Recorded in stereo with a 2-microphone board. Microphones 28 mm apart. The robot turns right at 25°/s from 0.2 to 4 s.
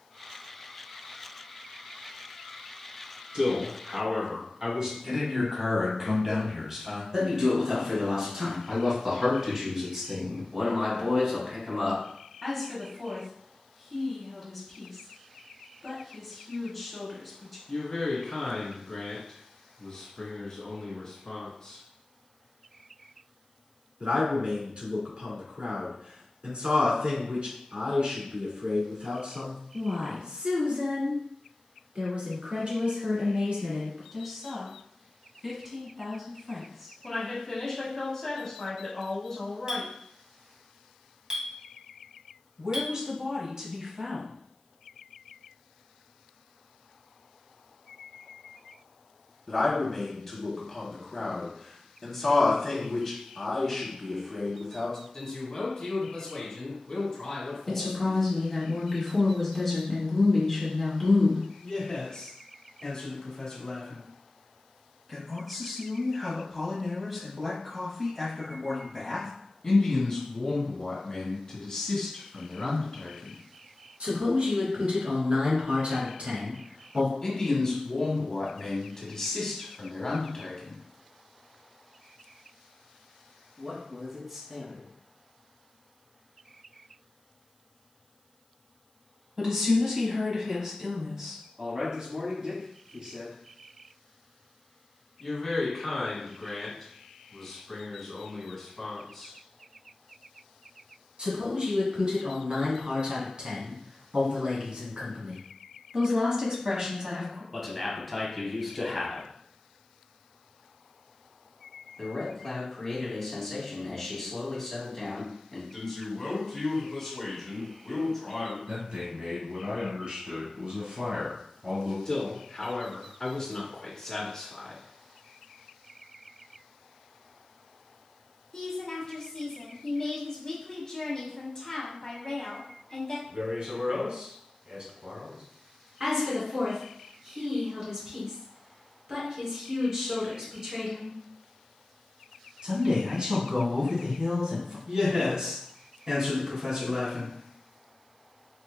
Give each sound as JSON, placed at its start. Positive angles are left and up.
{"t": 3.3, "sound": "a man speaking", "side_deg": -35, "distance_m": 2.0}
{"t": 5.0, "sound": "a man speaking", "side_deg": -15, "distance_m": 1.0}
{"t": 7.1, "sound": "a man speaking", "side_deg": -25, "distance_m": 1.5}
{"t": 8.7, "sound": "a man speaking", "side_deg": -20, "distance_m": 1.8}
{"t": 10.5, "sound": "a man speaking", "side_deg": -30, "distance_m": 1.8}
{"t": 12.4, "sound": "a woman speaking", "side_deg": 5, "distance_m": 0.9}
{"t": 17.7, "sound": "a man speaking", "side_deg": 35, "distance_m": 2.0}
{"t": 24.0, "sound": "a man speaking", "side_deg": -55, "distance_m": 2.0}
{"t": 29.7, "sound": "a woman speaking", "side_deg": -55, "distance_m": 1.9}
{"t": 34.1, "sound": "a woman speaking", "side_deg": -5, "distance_m": 1.4}
{"t": 37.0, "sound": "a woman speaking", "side_deg": 25, "distance_m": 1.3}
{"t": 39.7, "sound": "a clink", "side_deg": -35, "distance_m": 0.6}
{"t": 42.6, "sound": "a woman speaking", "side_deg": -35, "distance_m": 1.3}
{"t": 49.5, "sound": "a man speaking", "side_deg": 10, "distance_m": 1.0}
{"t": 55.1, "sound": "a man speaking", "side_deg": 35, "distance_m": 1.9}
{"t": 57.7, "sound": "a woman speaking", "side_deg": 15, "distance_m": 1.4}
{"t": 61.6, "sound": "a man speaking", "side_deg": 35, "distance_m": 1.4}
{"t": 65.1, "sound": "a man speaking", "side_deg": 0, "distance_m": 1.0}
{"t": 69.6, "sound": "a man speaking", "side_deg": 30, "distance_m": 2.0}
{"t": 74.0, "sound": "a man speaking", "side_deg": -60, "distance_m": 2.0}
{"t": 77.2, "sound": "a man speaking", "side_deg": 25, "distance_m": 1.2}
{"t": 83.6, "sound": "a man speaking", "side_deg": -15, "distance_m": 1.1}
{"t": 89.4, "sound": "a woman speaking", "side_deg": -25, "distance_m": 1.2}
{"t": 91.6, "sound": "a man speaking", "side_deg": -45, "distance_m": 1.5}
{"t": 95.2, "sound": "a man speaking", "side_deg": 15, "distance_m": 1.4}
{"t": 101.2, "sound": "a man speaking", "side_deg": -50, "distance_m": 1.8}
{"t": 105.9, "sound": "a woman speaking", "side_deg": -35, "distance_m": 1.1}
{"t": 107.5, "sound": "a man speaking", "side_deg": -5, "distance_m": 1.1}
{"t": 112.0, "sound": "a man speaking", "side_deg": 15, "distance_m": 1.5}
{"t": 115.7, "sound": "a man speaking", "side_deg": 15, "distance_m": 1.6}
{"t": 118.7, "sound": "a man speaking", "side_deg": -40, "distance_m": 1.9}
{"t": 122.0, "sound": "a man speaking", "side_deg": 15, "distance_m": 1.4}
{"t": 128.5, "sound": "a woman speaking", "side_deg": 30, "distance_m": 1.2}
{"t": 133.3, "sound": "a man speaking", "side_deg": -45, "distance_m": 1.5}
{"t": 136.0, "sound": "a woman speaking", "side_deg": -25, "distance_m": 1.8}
{"t": 142.6, "sound": "a man speaking", "side_deg": -45, "distance_m": 2.0}
{"t": 144.9, "sound": "a man speaking", "side_deg": -40, "distance_m": 2.0}